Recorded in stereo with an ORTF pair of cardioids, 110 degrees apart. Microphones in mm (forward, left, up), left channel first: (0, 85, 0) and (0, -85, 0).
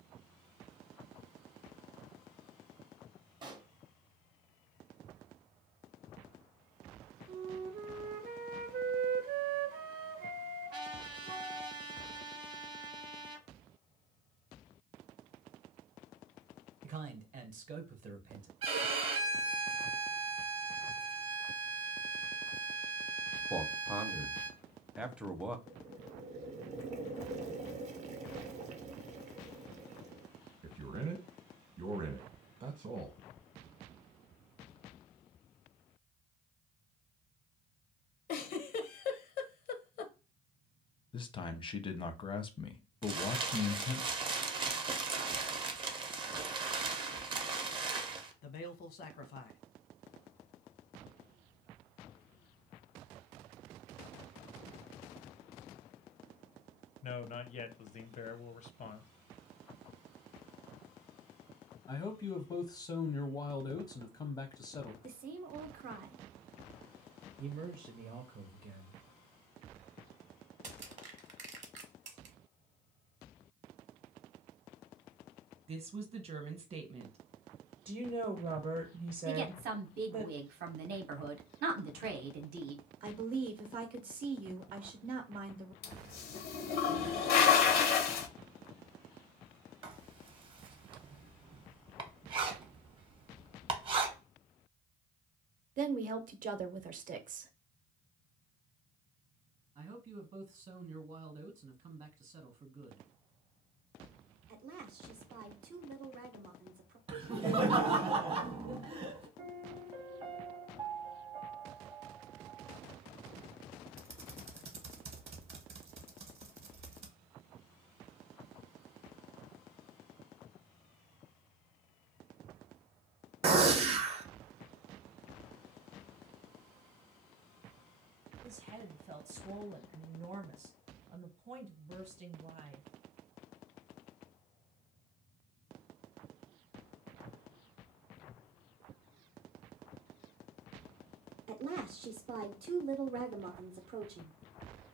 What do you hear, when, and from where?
3.4 s a pop: 25° right, 0.6 m
7.3 s a flute: 60° right, 0.7 m
10.7 s a trumpet: 25° right, 0.7 m
16.8 s a man speaking: 50° right, 0.8 m
18.6 s a violin: 35° right, 0.7 m
23.5 s a man speaking: 5° right, 0.5 m
25.7 s boiling: 45° right, 0.5 m
30.6 s a man speaking: 40° right, 0.9 m
38.3 s a giggle: 60° left, 0.5 m
41.1 s a man speaking: 30° left, 0.5 m
43.0 s crumpling: 30° right, 0.6 m
48.4 s a man speaking: 65° left, 0.7 m
57.0 s a man speaking: 45° left, 0.5 m
61.9 s a man speaking: 25° left, 0.5 m
65.0 s a woman speaking: 60° right, 0.7 m
67.4 s a man speaking: 55° right, 0.7 m
70.6 s crushing: 45° right, 0.9 m
75.7 s a woman speaking: 40° right, 0.9 m
77.8 s a woman speaking: 40° right, 0.7 m
79.2 s a woman speaking: 70° right, 0.8 m
83.0 s a woman speaking: 50° right, 0.6 m
85.8 s a toilet flushing: 65° left, 0.6 m
89.8 s writing: 30° right, 0.7 m
95.8 s a woman speaking: 55° right, 0.7 m
99.8 s a man speaking: 40° right, 0.9 m
104.5 s a woman speaking: 65° right, 0.7 m
107.1 s laughter: 35° right, 0.8 m
109.4 s a piano: 25° right, 0.6 m
114.0 s typing on a keyboard: 40° right, 0.8 m
123.4 s a gunshot: 40° right, 0.5 m
128.4 s a woman speaking: 45° right, 0.8 m
141.5 s a woman speaking: 55° right, 0.6 m